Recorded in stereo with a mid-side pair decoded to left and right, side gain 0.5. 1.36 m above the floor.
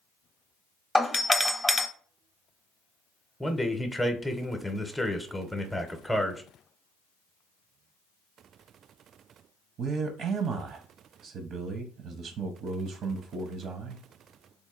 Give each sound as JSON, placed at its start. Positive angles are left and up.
{"t": 0.9, "sound": "a doorbell", "azimuth_deg": 15, "distance_m": 0.8}
{"t": 3.4, "sound": "a man speaking", "azimuth_deg": 0, "distance_m": 0.7}
{"t": 9.8, "sound": "a man speaking", "azimuth_deg": -60, "distance_m": 0.6}